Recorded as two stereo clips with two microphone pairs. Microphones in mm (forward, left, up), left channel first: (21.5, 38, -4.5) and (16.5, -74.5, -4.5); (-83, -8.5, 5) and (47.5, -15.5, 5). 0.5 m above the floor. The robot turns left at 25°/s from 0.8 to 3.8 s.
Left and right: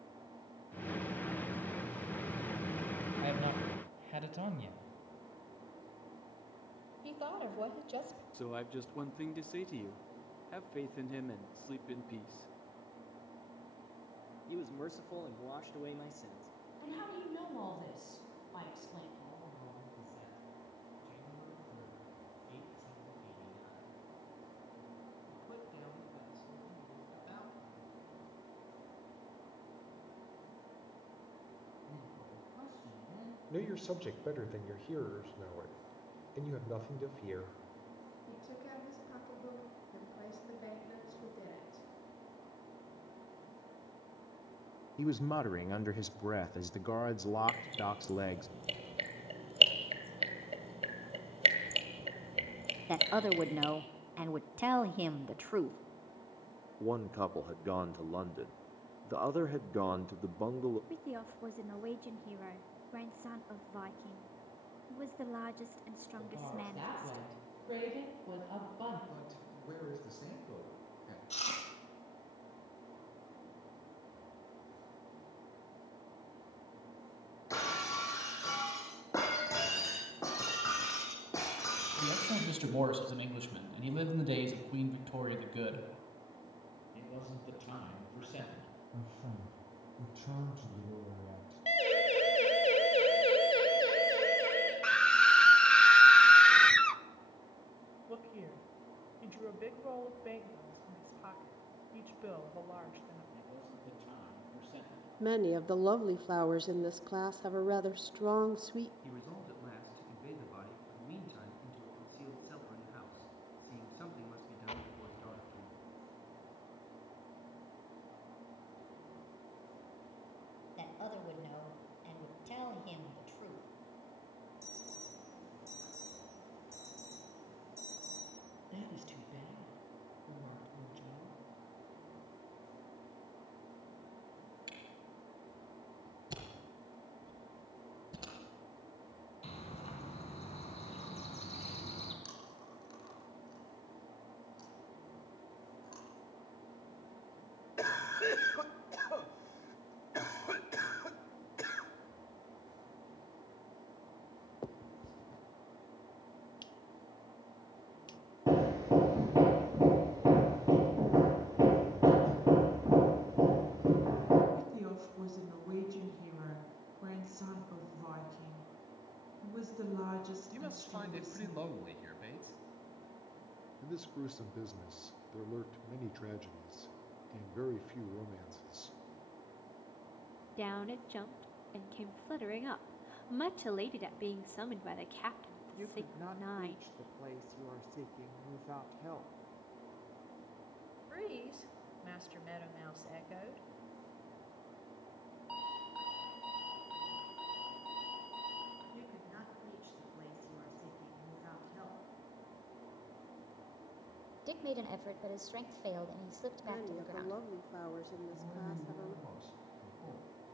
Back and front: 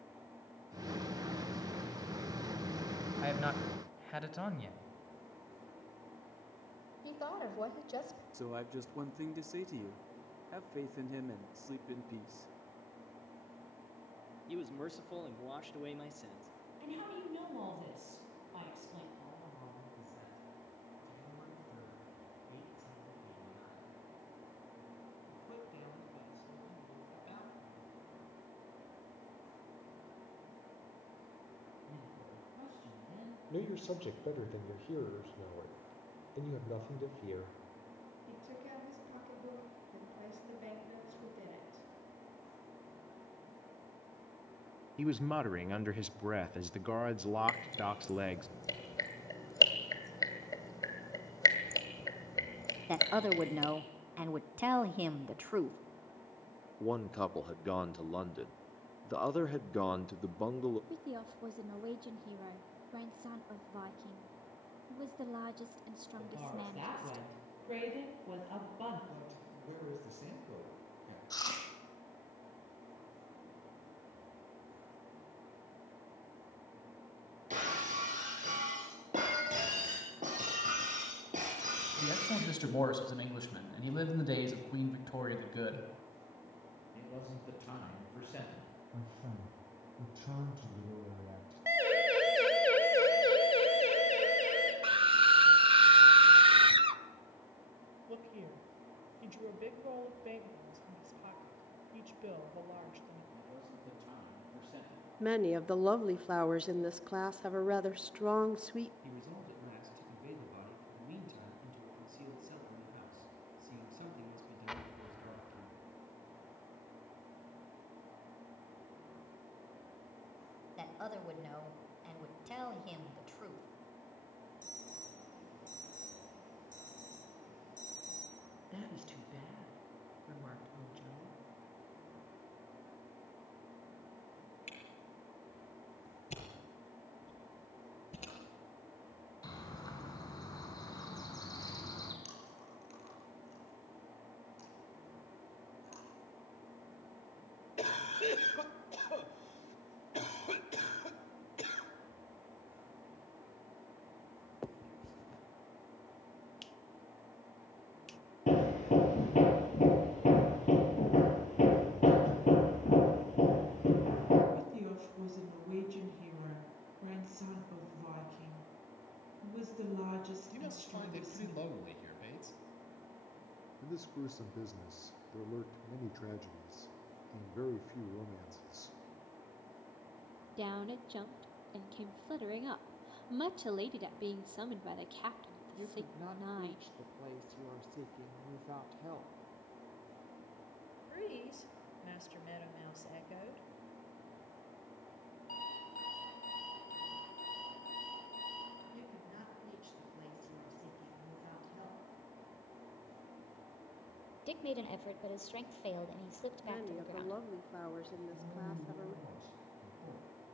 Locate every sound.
3.2 s a man speaking: 80° right, 2.5 m; by 4.8 s 95° right, 2.5 m
7.0 s a woman speaking: 125° right, 3 m
8.3 s a man speaking: 25° left, 0.9 m
14.5 s a man speaking: 90° left, 1.0 m
16.8 s a woman speaking: 35° left, 4.5 m
19.1 s a man speaking: 110° left, 5.5 m
25.3 s a woman speaking: 135° left, 5.5 m
31.9 s a man speaking: 30° right, 4 m
33.5 s a man speaking: 175° left, 2.0 m
38.3 s a woman speaking: 30° left, 7.5 m
45.0 s a man speaking: 75° left, 0.7 m
47.5 s dripping: 120° right, 2.5 m
52.9 s a woman speaking: 60° right, 0.7 m
56.8 s a man speaking: 115° right, 0.7 m
60.9 s a woman speaking: 35° right, 0.8 m
66.2 s a woman speaking: 40° right, 9 m
69.1 s a man speaking: 35° left, 7.5 m
71.3 s chewing: 115° left, 4.5 m
77.5 s breaking glass: 20° left, 6 m
82.0 s a man speaking: 125° right, 4 m
86.9 s a man speaking: 105° left, 10 m
88.9 s a man speaking: 55° right, 3 m
91.7 s a siren: 65° left, 3 m; by 94.7 s 160° left, 3.5 m
94.8 s a scream: 5° left, 0.8 m
98.1 s a woman speaking: 20° right, 2.5 m
103.3 s a man speaking: 60° right, 10 m
105.2 s a woman speaking: 85° right, 0.8 m
109.0 s a man speaking: 10° left, 6 m
114.7 s an explosion: 85° left, 1.0 m
120.8 s a woman speaking: 85° left, 3 m
124.6 s an alarm: 25° right, 7 m
128.7 s a woman speaking: 85° right, 5.5 m
134.7 s a camera shutter: 150° right, 6 m
139.4 s a bird: 115° left, 4 m
142.2 s chewing: 35° left, 7 m
147.8 s a cough: 150° left, 1.6 m
154.6 s a finger snap: 95° left, 0.5 m
158.5 s hammering: 155° right, 4.5 m
164.5 s a woman speaking: 35° right, 6.5 m
170.5 s a man speaking: 170° right, 3 m
173.8 s a man speaking: 165° right, 1.0 m
180.6 s a woman speaking: 20° left, 0.9 m
185.8 s a woman speaking: 35° right, 0.9 m
191.1 s a woman speaking: 170° right, 2 m
195.5 s an alarm clock: 175° right, 10 m
198.9 s a woman speaking: 20° right, 8 m
204.5 s a woman speaking: 145° right, 1.5 m
206.6 s a woman speaking: 110° left, 1.1 m
208.2 s a man speaking: 10° right, 4 m